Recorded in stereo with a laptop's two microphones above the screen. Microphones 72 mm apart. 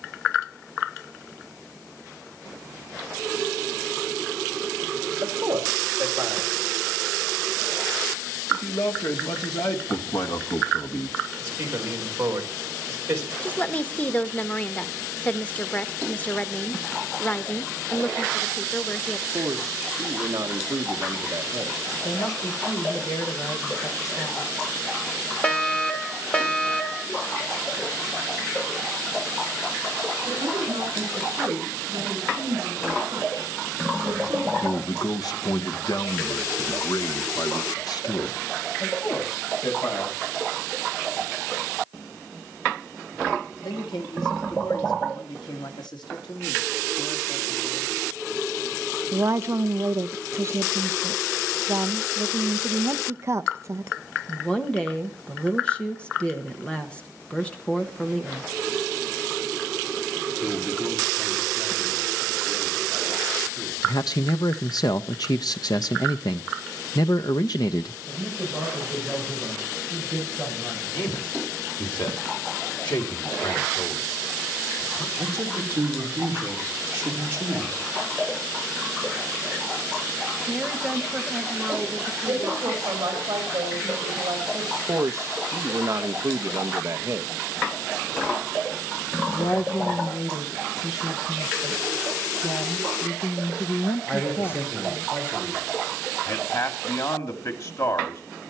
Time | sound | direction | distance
5.2 | a man speaking | 35° right (ahead or behind) | 4.5 m
8.5 | a man speaking | 80° left | 2 m
9.9 | a man speaking | 70° left (ahead or behind) | 2.0 m
11.4 | a man speaking | 30° right (ahead or behind) | 4 m
13.4 | a woman speaking | 20° left (ahead or behind) | 0.8 m
19.3 | a man speaking | 50° right (ahead or behind) | 1.4 m
21.9 | a woman speaking | 65° left (ahead or behind) | 3.5 m
25.4 | a fire alarm | 20° left (ahead or behind) | 1.7 m
30.2 | a woman speaking | 60° right (ahead or behind) | 9.5 m
34.6 | a man speaking | 60° left (ahead or behind) | 1.1 m
38.8 | a man speaking | 65° left (ahead or behind) | 8 m
43.6 | a man speaking | 80° left | 2.5 m
49.1 | a woman speaking | 40° right (ahead or behind) | 0.6 m
54.3 | a woman speaking | 15° left (ahead or behind) | 1.3 m
60.4 | a man speaking | 5° left (ahead or behind) | 1.9 m
63.8 | a man speaking | 65° left (ahead or behind) | 0.6 m
68.1 | a man speaking | 10° left (ahead or behind) | 6 m
70.9 | a man speaking | 80° left | 4.5 m
75.2 | a man speaking | 30° right (ahead or behind) | 3.5 m
80.5 | a woman speaking | 10° right (ahead or behind) | 1.1 m
82.3 | a woman speaking | 60° right (ahead or behind) | 5 m
84.9 | a man speaking | 40° right (ahead or behind) | 0.8 m
89.3 | a woman speaking | 55° left (ahead or behind) | 1.2 m
94.1 | a man speaking | 35° left (ahead or behind) | 3.5 m
96.2 | a man speaking | 50° left (ahead or behind) | 2.5 m